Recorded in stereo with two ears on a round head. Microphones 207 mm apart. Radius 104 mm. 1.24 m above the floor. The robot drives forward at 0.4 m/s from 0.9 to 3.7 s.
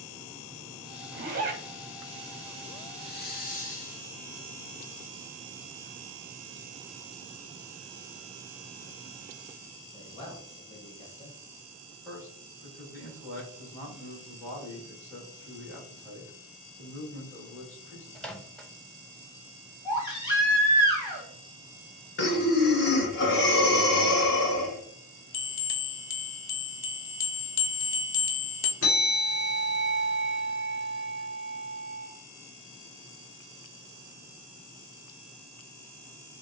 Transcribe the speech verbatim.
Well, where do you get this? First, because the intellect does not move the body except through the appetite, the movement of which presupposes.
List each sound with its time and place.
1.1 s a zipper: 40° right (ahead or behind), 0.9 m
3.0 s a hiss: 45° left (ahead or behind), 0.8 m; by 4.1 s 35° left (ahead or behind), 1.0 m
9.9 s a man speaking: 30° left (ahead or behind), 1.5 m
12.1 s a man speaking: 10° left (ahead or behind), 2.5 m
18.1 s a microwave: 5° left (ahead or behind), 0.5 m
19.9 s a baby crying: 25° left (ahead or behind), 2 m
22.2 s breathing: 50° left (ahead or behind), 1.2 m
25.3 s a bell: 40° left (ahead or behind), 0.6 m
28.8 s a bell: 65° left (ahead or behind), 1.2 m